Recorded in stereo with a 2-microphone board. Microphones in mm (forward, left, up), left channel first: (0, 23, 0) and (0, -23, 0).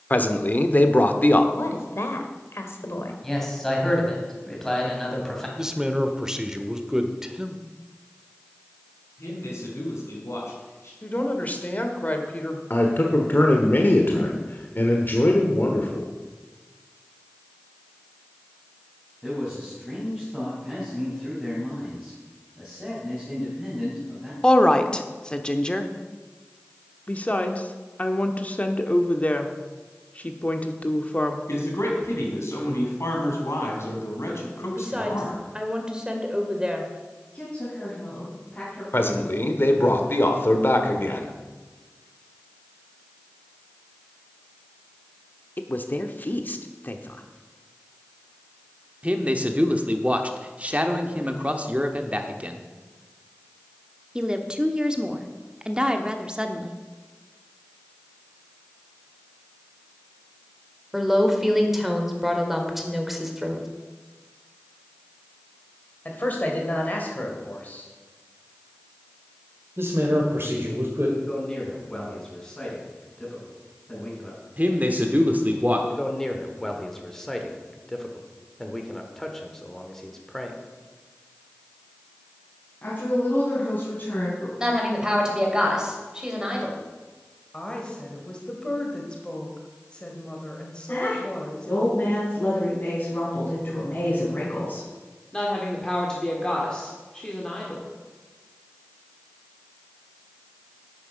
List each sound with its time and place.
0.1 s a man speaking: 35° left (ahead or behind), 0.9 m
1.6 s a woman speaking: 60° left (ahead or behind), 1.6 m
3.2 s a man speaking: 10° left (ahead or behind), 2.5 m
5.6 s a man speaking: 10° right (ahead or behind), 1.1 m
9.2 s a man speaking: 75° left (ahead or behind), 5 m
11.0 s a man speaking: 35° left (ahead or behind), 1.5 m
12.7 s a man speaking: 45° left (ahead or behind), 1.2 m
19.2 s a man speaking: 5° left (ahead or behind), 3.5 m
24.4 s a woman speaking: 20° left (ahead or behind), 0.9 m
27.1 s a woman speaking: 30° left (ahead or behind), 1.0 m
31.5 s a man speaking: 70° left (ahead or behind), 3.5 m
34.8 s a woman speaking: 15° right (ahead or behind), 1.8 m
37.3 s a woman speaking: 25° left (ahead or behind), 3.5 m
38.9 s a man speaking: 50° left (ahead or behind), 1.4 m
45.6 s a woman speaking: 40° left (ahead or behind), 0.8 m
49.0 s a man speaking: 30° right (ahead or behind), 1.0 m
54.1 s a woman speaking: 20° right (ahead or behind), 0.9 m
60.9 s a woman speaking: 5° right (ahead or behind), 1.8 m
66.0 s a man speaking: 35° left (ahead or behind), 2.5 m
69.8 s a man speaking: 60° right (ahead or behind), 1.7 m
71.2 s a man speaking: 15° left (ahead or behind), 4.5 m
74.6 s a man speaking: 35° right (ahead or behind), 1.0 m
75.9 s a man speaking: 10° left (ahead or behind), 1.2 m
82.8 s a woman speaking: 45° left (ahead or behind), 4 m
84.6 s a woman speaking: 15° right (ahead or behind), 3 m
87.5 s a woman speaking: 20° left (ahead or behind), 1.8 m
90.9 s a woman speaking: 35° left (ahead or behind), 4.5 m
95.3 s a woman speaking: 15° left (ahead or behind), 1.5 m